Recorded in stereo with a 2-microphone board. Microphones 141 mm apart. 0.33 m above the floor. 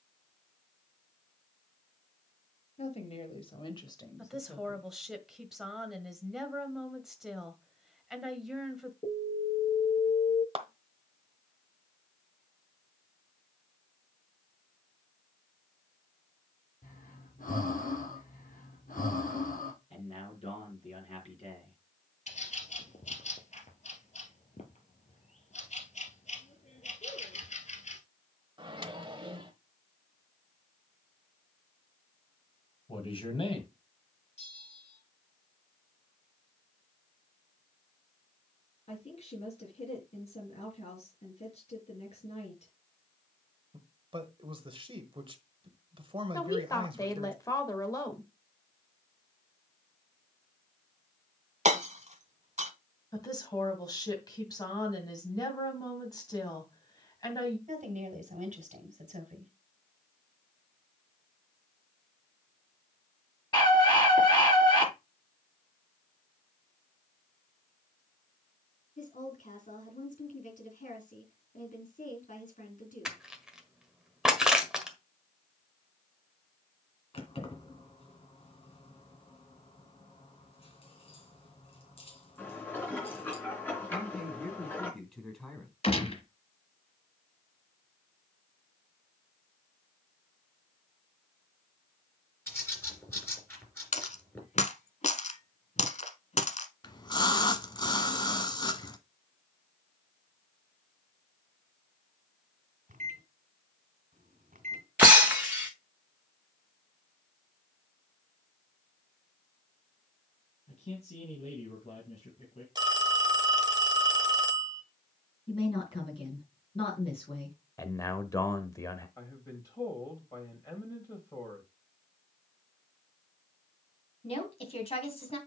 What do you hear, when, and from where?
2.8 s a woman speaking: 50° left (ahead or behind), 1.7 m; by 4.9 s 5° left (ahead or behind), 1.4 m
4.2 s a woman speaking: centre (ahead or behind), 1.7 m
9.0 s an alarm: 50° left (ahead or behind), 4 m
10.6 s a clap: 40° right (ahead or behind), 1.0 m
16.8 s breathing: 75° left (ahead or behind), 3 m
19.9 s a man speaking: 45° left (ahead or behind), 4.5 m
22.3 s a bird: 55° left (ahead or behind), 1.6 m
28.6 s a microwave: 35° right (ahead or behind), 0.9 m
32.9 s a man speaking: 40° left (ahead or behind), 2.5 m
34.4 s a bell: 50° left (ahead or behind), 4 m
38.9 s a woman speaking: 50° left (ahead or behind), 4.5 m
43.7 s a man speaking: 40° right (ahead or behind), 1.4 m
46.3 s a woman speaking: 25° left (ahead or behind), 1.5 m
51.6 s hammering: 55° right (ahead or behind), 1.3 m
53.1 s a woman speaking: 30° left (ahead or behind), 2.5 m
57.7 s a woman speaking: 60° right (ahead or behind), 2.5 m
63.5 s a scream: 30° left (ahead or behind), 5.5 m
69.0 s a woman speaking: 65° left (ahead or behind), 3 m
73.0 s crushing: 5° right (ahead or behind), 1.5 m
77.1 s keys jangling: 45° left (ahead or behind), 2.5 m
82.4 s dishes clattering: 15° left (ahead or behind), 3 m
83.9 s a man speaking: 5° left (ahead or behind), 3.5 m
85.8 s a gunshot: 45° left (ahead or behind), 1.4 m
92.5 s a bird: 15° left (ahead or behind), 3.5 m
93.9 s a dropped coin: 55° left (ahead or behind), 1.0 m
96.8 s a splash: 30° left (ahead or behind), 0.9 m
102.9 s a microwave: 65° right (ahead or behind), 2.5 m
105.0 s breaking glass: 15° right (ahead or behind), 1.2 m
110.7 s a man speaking: 50° left (ahead or behind), 3 m
112.8 s a phone ringing: 30° right (ahead or behind), 1.0 m
115.5 s a woman speaking: 40° left (ahead or behind), 4 m
117.8 s a man speaking: 25° left (ahead or behind), 0.9 m
119.2 s a man speaking: 25° left (ahead or behind), 2 m
124.2 s a woman speaking: 45° left (ahead or behind), 3 m